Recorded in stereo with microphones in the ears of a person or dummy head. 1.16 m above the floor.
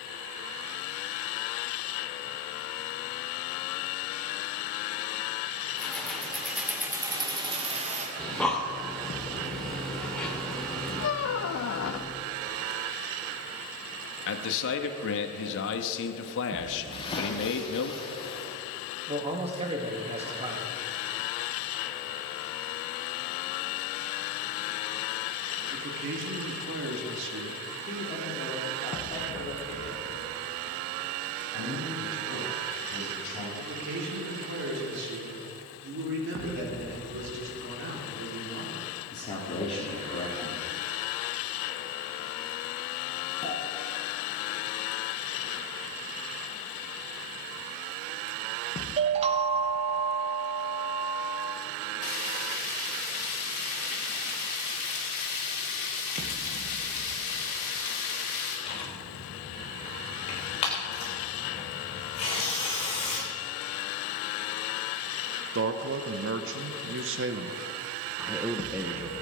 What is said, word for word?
At the sight of Grant, his eyes seemed to flash, but he made no... Well, almost everybody has to fire. If occasion requires us to... If occasion requires us to... You will remember that it was just going out. It's not relational, correct? Dark Lord and Merchant, New Salem. I own Angel.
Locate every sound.
5.8 s keys jangling: 5° left (ahead or behind), 2.5 m; by 8.1 s 45° right (ahead or behind), 2.0 m
8.2 s breathing: 5° left (ahead or behind), 1.8 m
11.0 s a squeak: 65° left (ahead or behind), 0.6 m
14.3 s a man speaking: 70° left (ahead or behind), 1.2 m
16.9 s a splash: 30° left (ahead or behind), 1.7 m
19.1 s a man speaking: 25° right (ahead or behind), 1.8 m
25.7 s a man speaking: 70° right (ahead or behind), 1.9 m
27.9 s a man speaking: 35° left (ahead or behind), 3 m
31.5 s a man speaking: 20° left (ahead or behind), 5.5 m
33.6 s a man speaking: 70° right (ahead or behind), 3.5 m
39.1 s a man speaking: 35° left (ahead or behind), 2.5 m
43.4 s a pop: 30° left (ahead or behind), 5 m
49.0 s a chime: 30° right (ahead or behind), 0.5 m
52.0 s frying: 50° left (ahead or behind), 3 m
58.7 s tearing paper: 35° left (ahead or behind), 3.5 m
65.5 s a man speaking: 60° right (ahead or behind), 0.8 m
68.2 s a man speaking: 15° right (ahead or behind), 0.9 m